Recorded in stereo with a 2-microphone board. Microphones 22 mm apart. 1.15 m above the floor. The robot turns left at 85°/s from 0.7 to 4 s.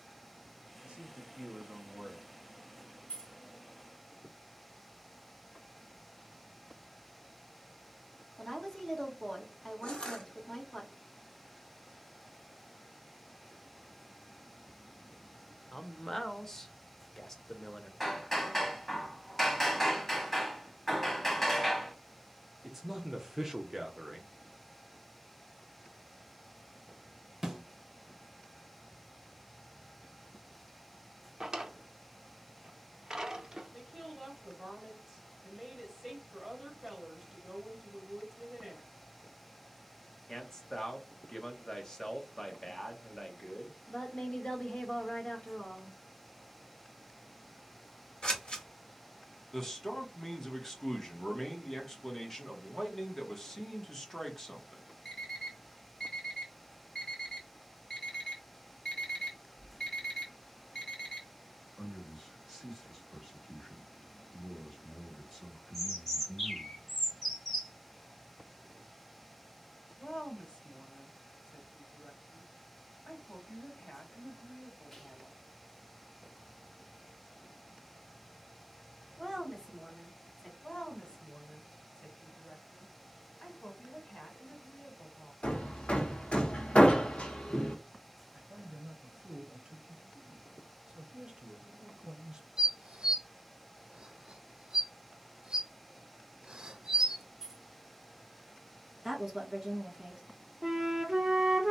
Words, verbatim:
Let's see if the Q is on work. When I was a little boy, I once went with my father. A mouse, gasped the milliner. It's not an official gathering. They killed off the varmints and made it safe for other fellers to go into the woods with an axe. Canst thou give unto thyself thy bad and thy good? But maybe they'll behave all right after all. The stark means of exclusion remained the explanation of lightning that was seen to strike something. Under this ceaseless persecution, the Lord molded itself to me and to you. Well, Miss Warner, said the director, I hope you have had an agreeable holiday. Well, Miss Warner, said Well, Miss Warner, said the director, I hope you have had an agreeable holiday. I find enough of food I took you to eat, so here's to it, little acquaintance. That was what Virginia faced.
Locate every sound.
0.8 s a man speaking: 60° right, 1.8 m; by 3.0 s 115° left, 1.8 m
3.1 s keys jangling: 80° left, 1.4 m; by 3.3 s 60° left (ahead or behind), 1.4 m
8.4 s a woman speaking: 30° left (ahead or behind), 1.2 m
9.8 s crushing: 50° left (ahead or behind), 1.1 m
15.7 s a man speaking: 15° left (ahead or behind), 0.6 m
18.0 s hammering: 10° left (ahead or behind), 0.7 m
22.6 s a man speaking: 15° right (ahead or behind), 0.5 m
27.4 s a snare drum: 20° right (ahead or behind), 1.0 m
31.4 s a drawer: 30° right (ahead or behind), 0.5 m
33.7 s a woman speaking: centre (ahead or behind), 2.0 m
40.3 s a man speaking: 25° left (ahead or behind), 0.9 m
43.9 s a woman speaking: 50° left (ahead or behind), 1.1 m
48.2 s scissors: 45° left (ahead or behind), 1.3 m
49.5 s a man speaking: 15° left (ahead or behind), 1.0 m
55.0 s an alarm clock: 25° left (ahead or behind), 2.5 m
61.8 s a man speaking: 5° left (ahead or behind), 2 m
65.7 s a bird: 10° left (ahead or behind), 2.0 m
70.0 s a woman speaking: 80° left, 1.1 m
74.9 s whispering: 15° left (ahead or behind), 1.2 m
79.2 s a woman speaking: 15° left (ahead or behind), 2 m
80.6 s a woman speaking: 50° left (ahead or behind), 1.2 m
85.4 s hammering: 70° left (ahead or behind), 0.7 m
88.3 s a man speaking: 45° right (ahead or behind), 0.7 m
92.6 s dishes clattering: 40° right (ahead or behind), 0.5 m
97.4 s keys jangling: 15° right (ahead or behind), 1.8 m
99.0 s a woman speaking: 15° right (ahead or behind), 1.7 m
100.6 s a flute: 25° right (ahead or behind), 0.6 m